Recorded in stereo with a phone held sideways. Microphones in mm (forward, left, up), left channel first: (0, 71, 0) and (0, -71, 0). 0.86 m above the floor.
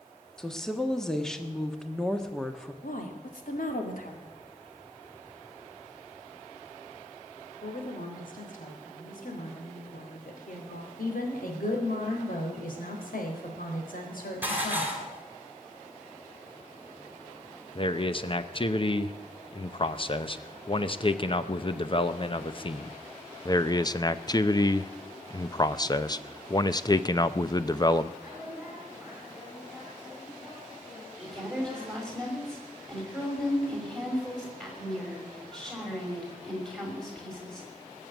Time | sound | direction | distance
0.4 | a woman speaking | 5° left (ahead or behind) | 1.2 m
2.8 | a woman speaking | 70° left (ahead or behind) | 2.5 m
7.6 | a woman speaking | 70° left (ahead or behind) | 2 m
11.0 | a woman speaking | 80° left | 4 m
14.4 | dishes clattering | 10° right (ahead or behind) | 2.5 m
17.8 | a man speaking | 35° left (ahead or behind) | 0.7 m
23.4 | a man speaking | 30° left (ahead or behind) | 0.5 m
28.2 | a woman speaking | 5° right (ahead or behind) | 6 m
31.2 | a woman speaking | 5° left (ahead or behind) | 5.5 m